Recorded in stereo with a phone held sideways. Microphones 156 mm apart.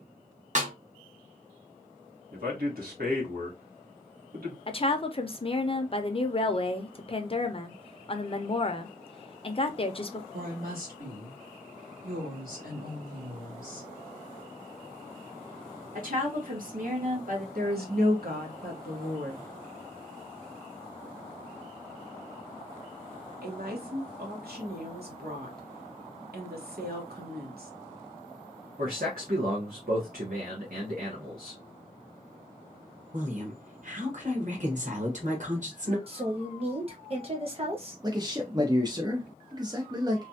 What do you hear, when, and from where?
0.6 s a snare drum: 50° right (ahead or behind), 0.7 m
2.3 s a man speaking: 80° right, 1.5 m
4.7 s a woman speaking: 35° left (ahead or behind), 0.6 m
10.3 s a woman speaking: 70° right (ahead or behind), 2 m
15.9 s a woman speaking: 65° right (ahead or behind), 1.5 m
17.6 s a woman speaking: 80° right, 1.1 m
23.4 s a woman speaking: 85° right, 1.1 m
28.8 s a man speaking: 70° right (ahead or behind), 1.0 m
33.1 s a woman speaking: 55° right (ahead or behind), 1.3 m
36.1 s a woman speaking: 40° right (ahead or behind), 1.4 m
38.0 s a man speaking: 25° right (ahead or behind), 0.5 m